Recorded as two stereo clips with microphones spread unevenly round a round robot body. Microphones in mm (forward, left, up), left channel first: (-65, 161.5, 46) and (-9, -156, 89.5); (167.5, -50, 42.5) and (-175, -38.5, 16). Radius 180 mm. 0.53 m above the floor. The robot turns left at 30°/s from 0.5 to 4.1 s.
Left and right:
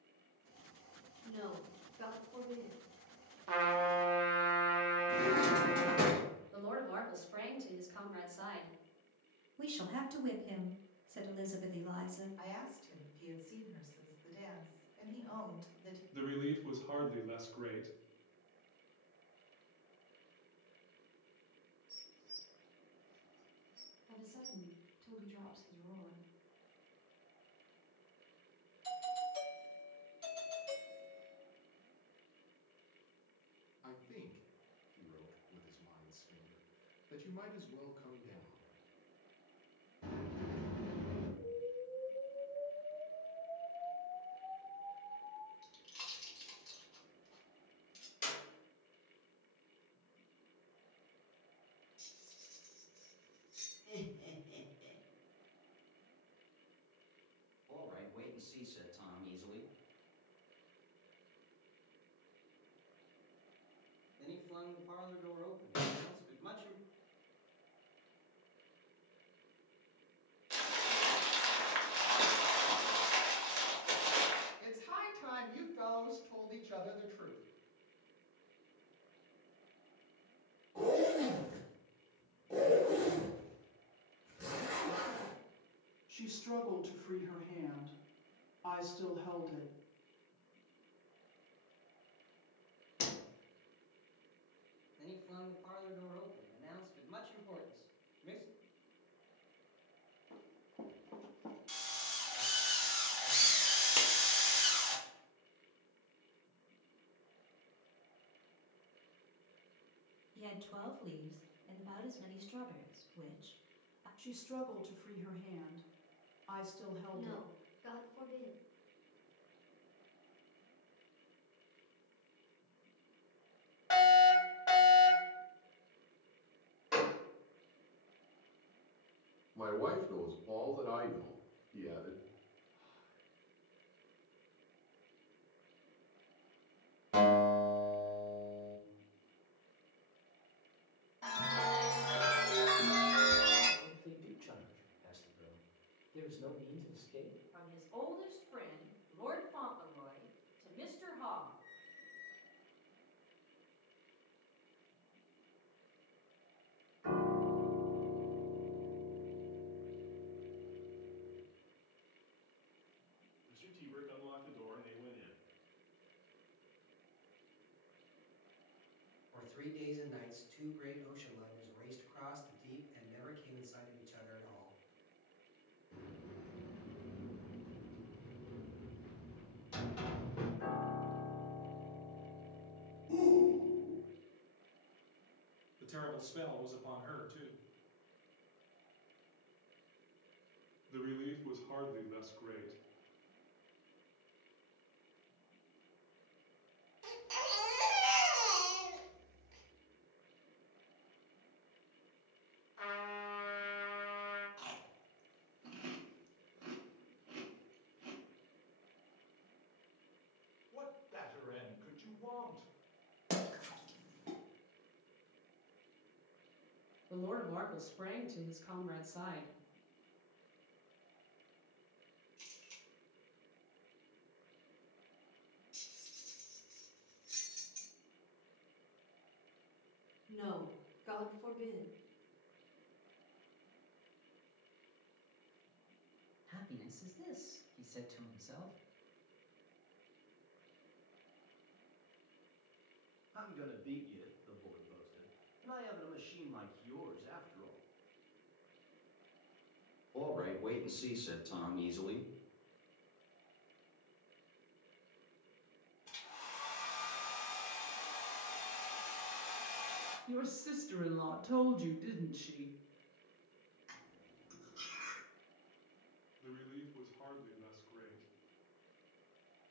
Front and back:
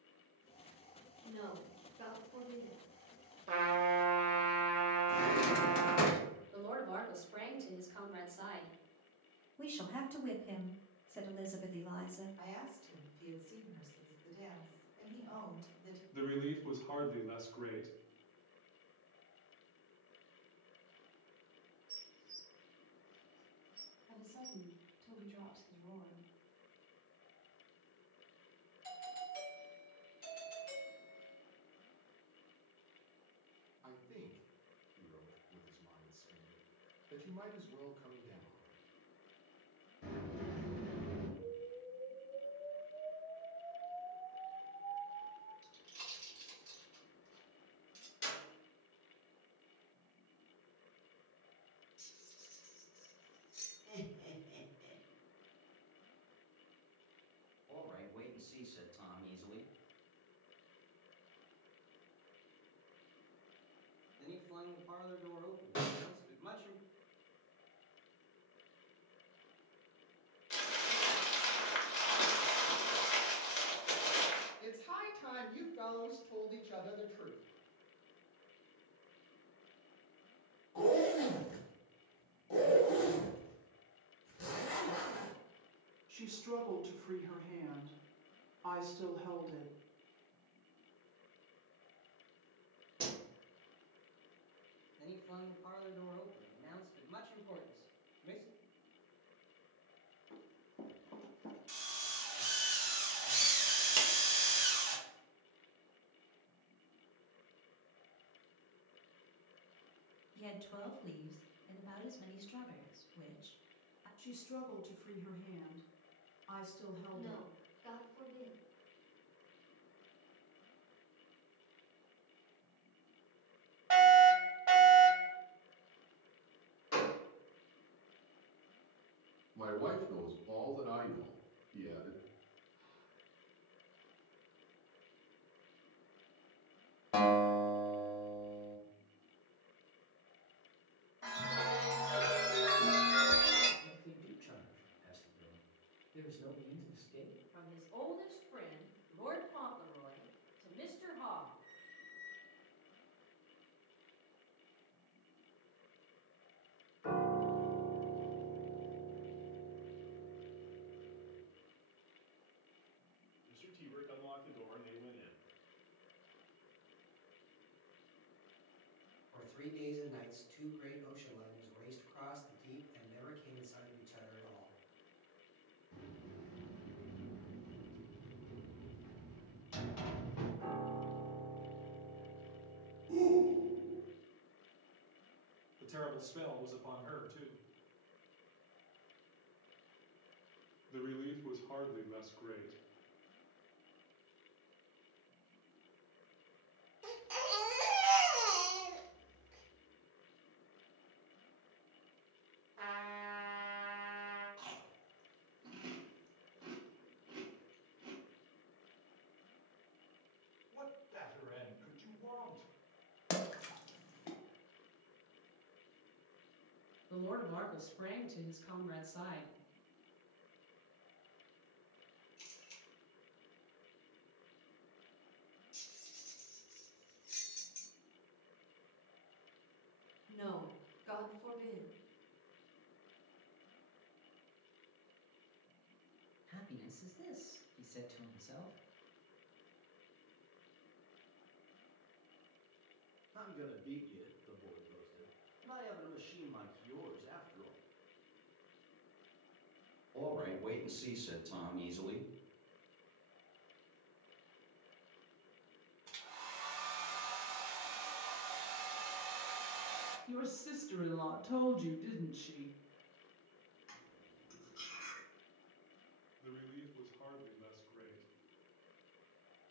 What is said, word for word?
No, South Korea. The Lord of Arkell sprang to his comrade's side. "We shall have to whip him," said Elizabeth Eliza. I asked him if he had seen her since the dance, and he owned that he... The relief was hardly less great. Of a sudden, Toby drops his roar. "I think," he wrote with his mind spinning, "that you might as well come down." "All right, wait and see," said Tom easily. Then he flung the parlor door open and announced, "Good munching." "It's high time you fellows told each other the truth." She struggled to free her hand. I still held it. Then he flung the parlor door open and announced, "With much importance, Miss..." He had twelve leaves and about as many strawberries, which... She struggled to free her hand. I still held no, it. No, God forbid. "My wife knows all that I know," he added. "What if they do charge?" asked the girl. "There is no means of escape?" "From his oldest friend, Lord Fauntleroy, to Mister Hogg." Mister Tebrick unlocked the door and they went in. For three days and nights, two great ocean liners raced across the deep and never came in sight of each other at all. The terrible spell was upon her, too. The relief was hardly less great. "What better end could you want?" The Lord of Arkell sprang to his comrade's side. No, God forbid. "Happiness is this," he said to himself. "I'm gonna beat you," the bully boasted, "and I haven't a machine like yours after all." "All right, wait and see," said Tom easily. "Your sister-in-law told you, didn't she?" The relief was hardly less great.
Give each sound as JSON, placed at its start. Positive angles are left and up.
{"t": 1.2, "sound": "a woman speaking", "azimuth_deg": -125, "distance_m": 1.0}
{"t": 3.5, "sound": "a trumpet", "azimuth_deg": -110, "distance_m": 0.6}
{"t": 5.1, "sound": "a drawer", "azimuth_deg": 0, "distance_m": 0.6}
{"t": 6.5, "sound": "a woman speaking", "azimuth_deg": -115, "distance_m": 1.0}
{"t": 9.6, "sound": "a woman speaking", "azimuth_deg": -90, "distance_m": 0.6}
{"t": 12.4, "sound": "a woman speaking", "azimuth_deg": 45, "distance_m": 1.3}
{"t": 16.1, "sound": "a man speaking", "azimuth_deg": -30, "distance_m": 0.7}
{"t": 21.9, "sound": "dishes clattering", "azimuth_deg": -95, "distance_m": 0.9}
{"t": 24.1, "sound": "a woman speaking", "azimuth_deg": -25, "distance_m": 1.3}
{"t": 28.8, "sound": "a doorbell", "azimuth_deg": -10, "distance_m": 1.4}
{"t": 33.8, "sound": "a man speaking", "azimuth_deg": 110, "distance_m": 0.7}
{"t": 40.0, "sound": "a sliding door", "azimuth_deg": -15, "distance_m": 1.0}
{"t": 41.4, "sound": "an explosion", "azimuth_deg": 35, "distance_m": 1.4}
{"t": 45.6, "sound": "a pop", "azimuth_deg": 170, "distance_m": 1.4}
{"t": 48.2, "sound": "a clap", "azimuth_deg": 45, "distance_m": 1.1}
{"t": 52.0, "sound": "keys jangling", "azimuth_deg": 0, "distance_m": 1.1}
{"t": 53.9, "sound": "laughter", "azimuth_deg": 115, "distance_m": 1.1}
{"t": 57.7, "sound": "a man speaking", "azimuth_deg": -90, "distance_m": 1.1}
{"t": 64.2, "sound": "a man speaking", "azimuth_deg": -105, "distance_m": 0.9}
{"t": 65.8, "sound": "a snare drum", "azimuth_deg": 55, "distance_m": 0.8}
{"t": 70.5, "sound": "crumpling", "azimuth_deg": -55, "distance_m": 0.7}
{"t": 74.6, "sound": "a woman speaking", "azimuth_deg": -75, "distance_m": 0.9}
{"t": 80.8, "sound": "a zipper", "azimuth_deg": 5, "distance_m": 0.8}
{"t": 86.1, "sound": "a woman speaking", "azimuth_deg": 165, "distance_m": 0.9}
{"t": 93.0, "sound": "a whoosh", "azimuth_deg": 105, "distance_m": 0.6}
{"t": 95.0, "sound": "a man speaking", "azimuth_deg": 20, "distance_m": 0.9}
{"t": 100.3, "sound": "running footsteps", "azimuth_deg": -35, "distance_m": 0.9}
{"t": 101.7, "sound": "a drill", "azimuth_deg": 165, "distance_m": 1.2}
{"t": 104.0, "sound": "a clap", "azimuth_deg": -170, "distance_m": 0.6}
{"t": 110.3, "sound": "a woman speaking", "azimuth_deg": -5, "distance_m": 0.7}
{"t": 114.2, "sound": "a woman speaking", "azimuth_deg": 20, "distance_m": 0.7}
{"t": 117.1, "sound": "a woman speaking", "azimuth_deg": 70, "distance_m": 1.0}
{"t": 123.9, "sound": "a fire alarm", "azimuth_deg": 115, "distance_m": 1.6}
{"t": 126.9, "sound": "a gunshot", "azimuth_deg": 15, "distance_m": 1.3}
{"t": 129.6, "sound": "a man speaking", "azimuth_deg": -170, "distance_m": 0.9}
{"t": 132.7, "sound": "whispering", "azimuth_deg": 45, "distance_m": 1.5}
{"t": 137.1, "sound": "a guitar", "azimuth_deg": -25, "distance_m": 1.1}
{"t": 141.2, "sound": "a chime", "azimuth_deg": 80, "distance_m": 1.4}
{"t": 143.8, "sound": "a man speaking", "azimuth_deg": -10, "distance_m": 1.2}
{"t": 147.5, "sound": "a woman speaking", "azimuth_deg": 10, "distance_m": 1.4}
{"t": 151.6, "sound": "a squeak", "azimuth_deg": 110, "distance_m": 0.8}
{"t": 157.0, "sound": "a piano", "azimuth_deg": -35, "distance_m": 0.6}
{"t": 163.5, "sound": "a man speaking", "azimuth_deg": 10, "distance_m": 1.5}
{"t": 169.3, "sound": "a man speaking", "azimuth_deg": -25, "distance_m": 1.2}
{"t": 175.9, "sound": "a sliding door", "azimuth_deg": 30, "distance_m": 0.9}
{"t": 180.6, "sound": "a piano", "azimuth_deg": 105, "distance_m": 1.0}
{"t": 183.1, "sound": "a shout", "azimuth_deg": 160, "distance_m": 0.9}
{"t": 185.8, "sound": "a man speaking", "azimuth_deg": -115, "distance_m": 0.7}
{"t": 190.9, "sound": "a man speaking", "azimuth_deg": -70, "distance_m": 0.8}
{"t": 197.0, "sound": "a baby crying", "azimuth_deg": -100, "distance_m": 0.7}
{"t": 202.8, "sound": "a trumpet", "azimuth_deg": 135, "distance_m": 1.1}
{"t": 204.6, "sound": "chewing", "azimuth_deg": -115, "distance_m": 0.5}
{"t": 210.7, "sound": "a man speaking", "azimuth_deg": 45, "distance_m": 1.1}
{"t": 213.3, "sound": "a splash", "azimuth_deg": -10, "distance_m": 0.5}
{"t": 217.1, "sound": "a woman speaking", "azimuth_deg": 5, "distance_m": 0.8}
{"t": 222.4, "sound": "a camera shutter", "azimuth_deg": -55, "distance_m": 0.6}
{"t": 225.7, "sound": "keys jangling", "azimuth_deg": -10, "distance_m": 1.1}
{"t": 230.3, "sound": "a woman speaking", "azimuth_deg": 30, "distance_m": 1.1}
{"t": 236.5, "sound": "a man speaking", "azimuth_deg": 0, "distance_m": 0.6}
{"t": 243.3, "sound": "a man speaking", "azimuth_deg": -115, "distance_m": 1.4}
{"t": 250.1, "sound": "a man speaking", "azimuth_deg": 135, "distance_m": 0.9}
{"t": 256.1, "sound": "a hair dryer", "azimuth_deg": 165, "distance_m": 0.5}
{"t": 260.3, "sound": "a woman speaking", "azimuth_deg": -50, "distance_m": 0.6}
{"t": 263.9, "sound": "cutlery clinking", "azimuth_deg": -45, "distance_m": 0.8}
{"t": 266.4, "sound": "a man speaking", "azimuth_deg": 25, "distance_m": 0.9}